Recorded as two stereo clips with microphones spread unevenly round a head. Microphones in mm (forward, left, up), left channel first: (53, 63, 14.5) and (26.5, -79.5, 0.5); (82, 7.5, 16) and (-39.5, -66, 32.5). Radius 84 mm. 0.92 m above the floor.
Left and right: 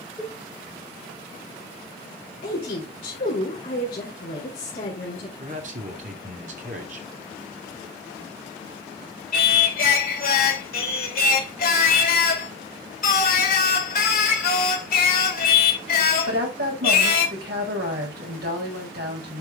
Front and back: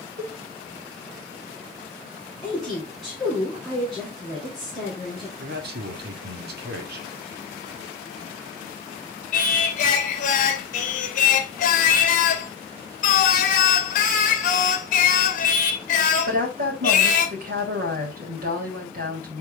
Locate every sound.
0.2 s a cowbell: 170° left, 1.6 m
2.4 s a woman speaking: 120° left, 3 m
5.4 s a man speaking: 145° right, 2 m
9.3 s singing: 60° left, 2 m
16.3 s a woman speaking: 125° right, 4.5 m